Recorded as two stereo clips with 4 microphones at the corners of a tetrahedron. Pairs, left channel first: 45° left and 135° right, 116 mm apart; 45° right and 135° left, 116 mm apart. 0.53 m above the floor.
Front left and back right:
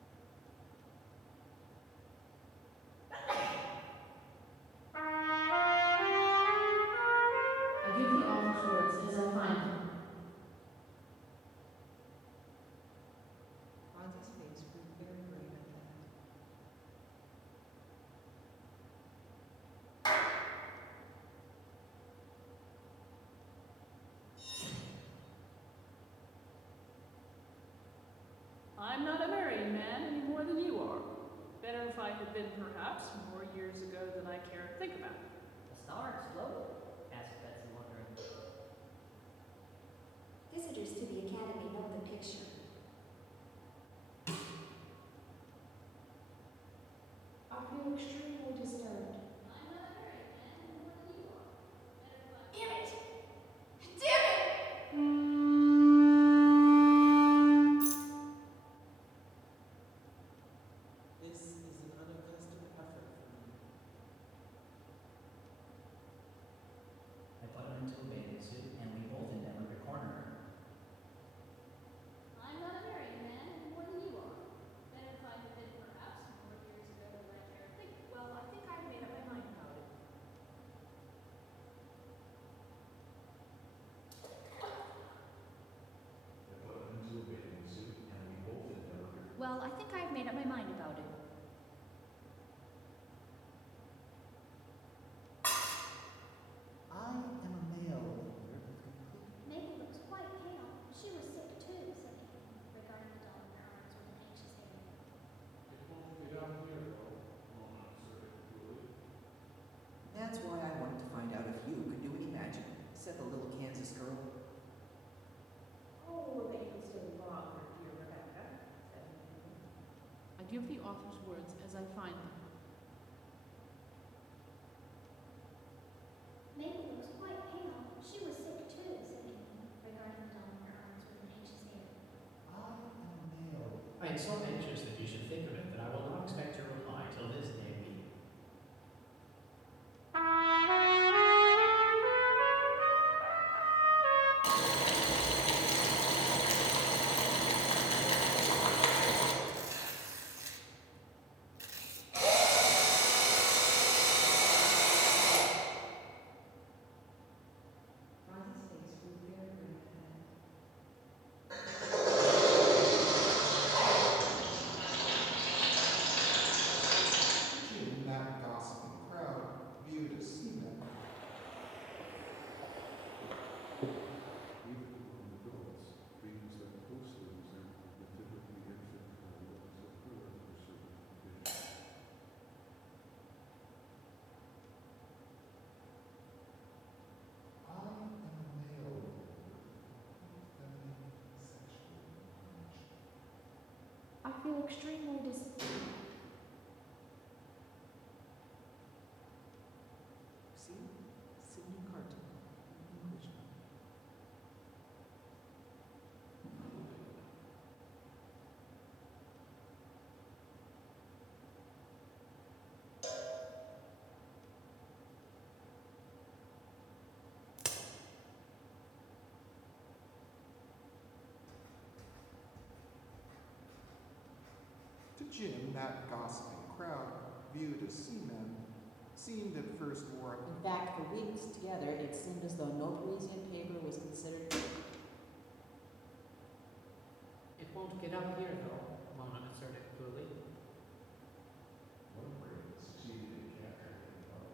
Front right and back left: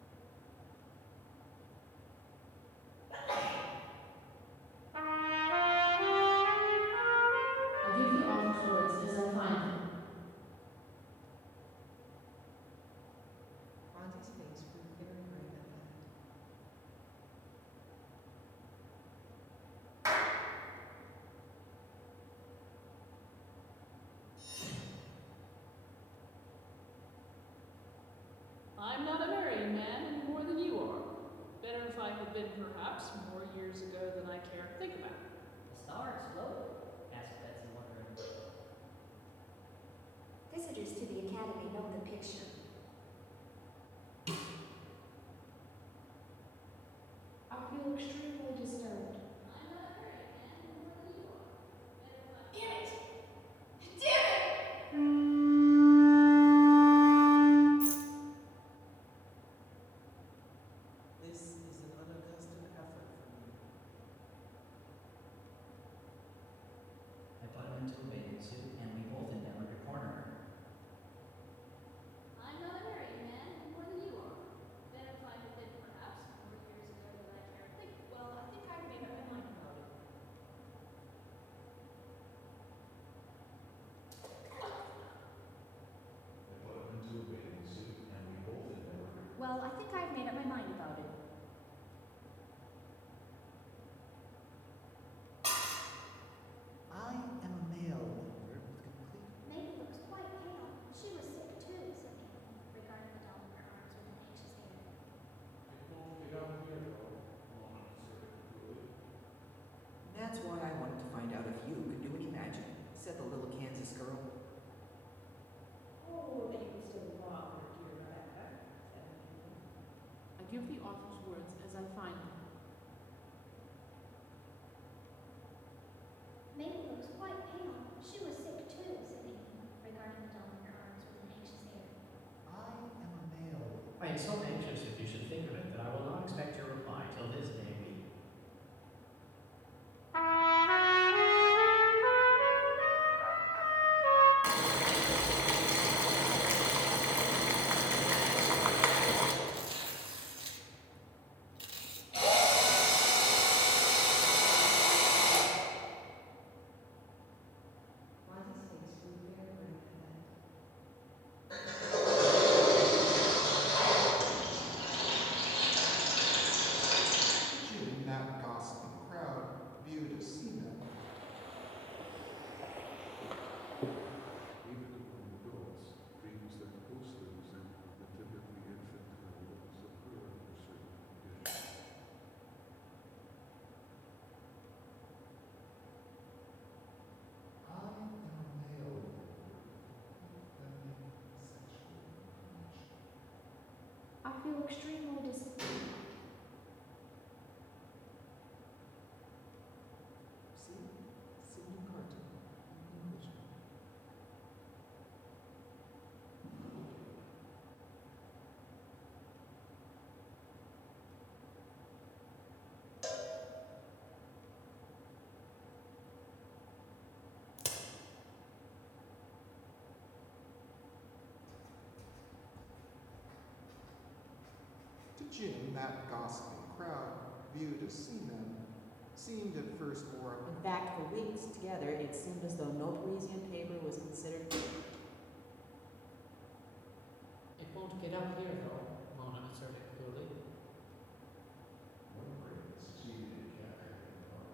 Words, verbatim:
I'll give you all the chords as I find them. Bronte's face grew very grave at that. I'm not a married man any more than you are. Better if I had been perhaps more years ago than I care to think about. The star exploded? Asked Betsy, wondering. Visitors to the Academy know the picture. I feel extremely disturbed. I'm not a married man any more than you are. Damn it! Damn it! This is an unaccustomed effort for me. I put him into a bathing suit and we both endeavored to corner her. I'm not a married man any more than you are. Better if I had been perhaps more years ago than I care to think. Well, I think I've made up my mind about it. I put him into a bathing suit and we both endeavored. Well, I think I've made up my mind about it. I am a male lover with complete. Mabel looks quite pale. She was sick too, said Amy, regarding the doll in her arms with an anxious air. It won't get out here, though, Mona asserted coolly. That's why I wanted to find out if you could do any magic, said the little Kansas girl. Oh, that you would stay longer, dear Rebecca, said Amy. I give the author's words as I find them. Mabel looks quite pale. She was sick too, said Amy, regarding the doll in her arms with an anxious air. I am a male. I am so anxious that you should think of it that I will not expect your reply till this day week. Bronte's face grew very grave at that. June, that gossiping crowd, viewed as seamen. Even among adults, we use that posters and the typically infant levels of poor for certain conditions. I am a male lover with feminine sexual inclination. I feel extremely disappointed. See? Sidney Carton, Englishman. To Jim, that gossiping crowd, viewed as seamen, seemed at first more. In fact, for weeks together, it seemed as though no Parisian paper was considered. It won't get up here, though, Mona asserted coolly. One break succeeded in capturing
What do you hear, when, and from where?
3.1 s a sneeze: 55° right, 1.4 m
4.9 s a trumpet: 100° left, 1.1 m
7.8 s a woman speaking: 60° right, 2.5 m
13.9 s a woman speaking: 175° right, 1.6 m
20.1 s a clap: 80° left, 1.7 m
24.4 s a thud: 10° left, 2 m
28.8 s a woman speaking: 155° left, 1.0 m
35.7 s a man speaking: 60° right, 2.5 m
38.2 s a cowbell: 100° right, 3.5 m
40.5 s a woman speaking: 75° left, 1.5 m
44.3 s a snare drum: 115° left, 1.3 m
47.5 s a woman speaking: 120° right, 3.5 m
49.4 s a woman speaking: straight behind, 3 m
52.5 s a shout: 45° right, 3.5 m
54.9 s a flute: 165° right, 0.9 m
57.8 s a rattle: 65° left, 0.7 m
61.2 s a woman speaking: 105° right, 1.5 m
67.4 s a man speaking: straight behind, 3.5 m
72.3 s a woman speaking: 10° right, 0.9 m
78.1 s a woman speaking: 65° right, 1.6 m
84.1 s a splash: 10° left, 2 m
86.5 s a man speaking: 70° right, 1.6 m
89.4 s a woman speaking: 55° right, 0.8 m
95.4 s dishes clattering: 120° left, 1.4 m
96.9 s a man speaking: 45° left, 1.1 m
99.5 s a woman speaking: 10° left, 1.4 m
105.7 s a man speaking: 105° right, 2 m
110.0 s a man speaking: 105° right, 1.2 m
116.0 s a woman speaking: 75° right, 2.5 m
120.4 s a woman speaking: 65° right, 0.6 m
126.5 s a woman speaking: 140° right, 3 m
132.5 s a man speaking: 40° left, 3 m
134.0 s a man speaking: 160° right, 2.5 m
140.1 s a trumpet: 95° right, 0.6 m
144.4 s boiling: 65° left, 1.0 m
149.4 s tearing paper: 165° left, 0.6 m
152.1 s a drill: 70° right, 2.5 m
158.2 s a woman speaking: 60° right, 1.9 m
161.5 s a drill: 85° right, 2.5 m
164.2 s frying: 30° right, 3 m
167.5 s a man speaking: 140° right, 2.5 m
170.8 s footsteps: 115° left, 1.3 m; by 174.5 s 110° right, 1.5 m
174.6 s a man speaking: 50° left, 1.0 m
181.4 s breaking glass: 150° right, 1.2 m
187.6 s a man speaking: 35° right, 2 m
194.2 s a woman speaking: 90° right, 0.7 m
195.6 s a gunshot: 150° right, 1.6 m
200.5 s a woman speaking: 45° right, 1.1 m
206.4 s a drawer: 30° right, 1.9 m
213.0 s a cowbell: 50° left, 1.6 m
217.6 s a crack: 50° right, 0.9 m
221.5 s footsteps: 20° right, 1.7 m; by 225.1 s 115° right, 5.5 m
225.2 s a man speaking: 100° left, 0.9 m
230.5 s a woman speaking: 15° left, 1.0 m
234.5 s a gunshot: 140° left, 0.6 m
237.6 s a man speaking: 25° right, 1.4 m
242.1 s a man speaking: 30° right, 2.5 m